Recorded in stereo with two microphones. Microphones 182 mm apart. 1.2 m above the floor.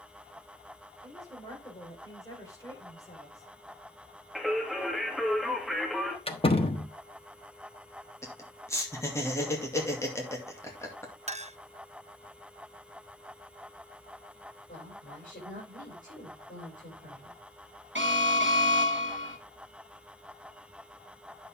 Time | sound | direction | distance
1.0 | a woman speaking | 15° left (ahead or behind) | 4 m
4.3 | singing | centre (ahead or behind) | 2.5 m
6.3 | a door slam | 30° left (ahead or behind) | 1.3 m
8.2 | laughter | 15° left (ahead or behind) | 2 m
11.3 | a clink | 35° right (ahead or behind) | 0.5 m
14.7 | a woman speaking | 45° left (ahead or behind) | 6.5 m
17.9 | an alarm | 80° right | 2.0 m